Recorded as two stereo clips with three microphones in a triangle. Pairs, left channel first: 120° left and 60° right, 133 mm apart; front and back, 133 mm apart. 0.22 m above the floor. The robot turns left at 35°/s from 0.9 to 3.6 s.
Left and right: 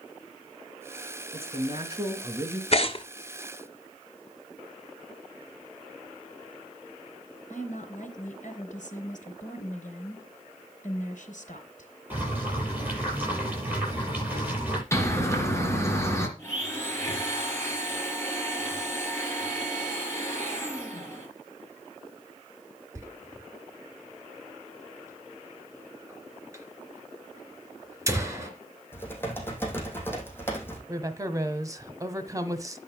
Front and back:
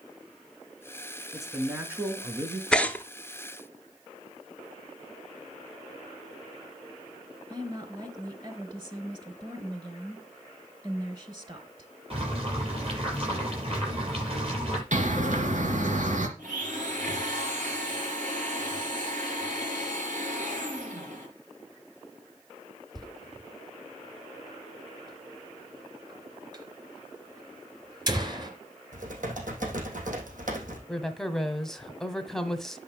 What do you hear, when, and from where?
1.3 s a man speaking: 90° right, 2 m; by 2.6 s 135° right, 2 m
2.7 s tearing paper: 85° left, 1.2 m; by 3.0 s 70° left, 1.2 m
7.5 s a woman speaking: 125° left, 3 m
12.1 s boiling: 135° right, 6.5 m
14.9 s a bird: 170° right, 2.5 m
16.4 s a blender: 170° right, 5 m
22.9 s a door slam: 125° right, 3 m
28.9 s typing on a keyboard: 165° right, 3.5 m
30.9 s a woman speaking: 85° right, 1.2 m